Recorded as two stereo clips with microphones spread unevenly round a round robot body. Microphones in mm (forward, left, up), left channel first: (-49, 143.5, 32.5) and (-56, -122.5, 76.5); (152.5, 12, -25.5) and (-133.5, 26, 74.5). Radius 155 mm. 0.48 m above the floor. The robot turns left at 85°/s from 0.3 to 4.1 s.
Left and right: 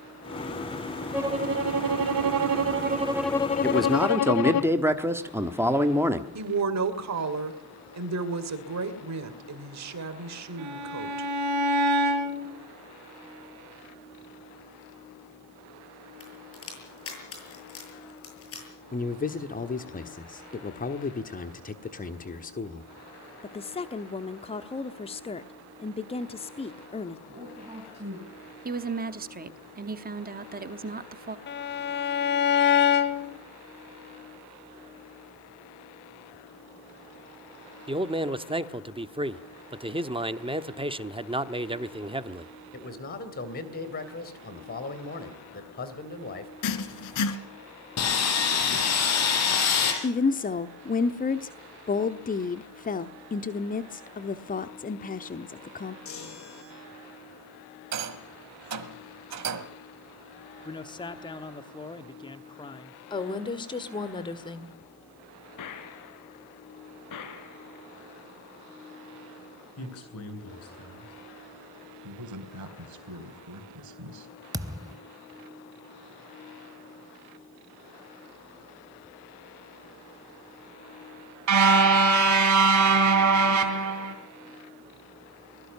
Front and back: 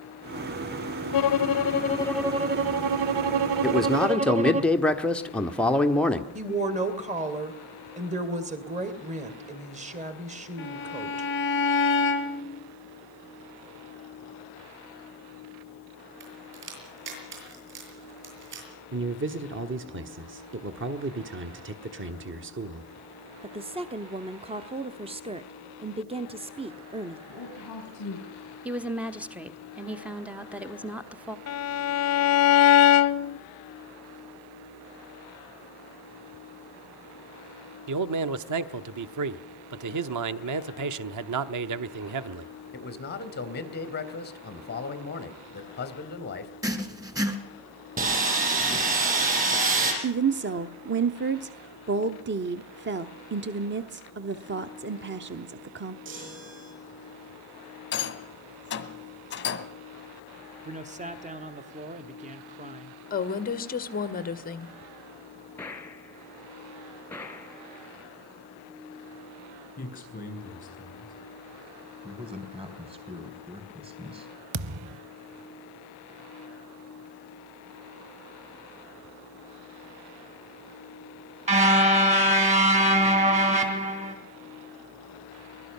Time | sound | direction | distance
1.1 | a violin | straight ahead | 0.7 m
3.6 | a man speaking | 40° left | 1.2 m
6.3 | a woman speaking | 110° right | 2.5 m
10.6 | a violin | 55° right | 3 m
16.2 | a crack | 125° left | 8.5 m
18.9 | a man speaking | 120° left | 1.4 m
23.4 | a woman speaking | 90° left | 0.9 m
27.3 | a woman speaking | 20° right | 3.5 m
28.6 | a woman speaking | 60° right | 1.1 m
31.5 | a violin | 35° left | 0.9 m
37.9 | a man speaking | 165° right | 1.1 m
42.7 | a man speaking | 40° left | 3 m
46.6 | writing | 100° left | 1.8 m
48.0 | sawing | 115° left | 5.5 m
50.0 | a woman speaking | 115° left | 0.9 m
56.0 | a chime | 125° left | 8 m
57.9 | a rattle | 55° right | 1.5 m
60.6 | a man speaking | 100° left | 1.1 m
63.1 | a woman speaking | 25° left | 1.7 m
65.6 | a gunshot | 80° left | 2.5 m
69.8 | a man speaking | 55° left | 8 m
72.0 | a man speaking | 105° right | 3.5 m
74.5 | a thud | 165° right | 0.8 m
81.5 | a car horn | 110° right | 3 m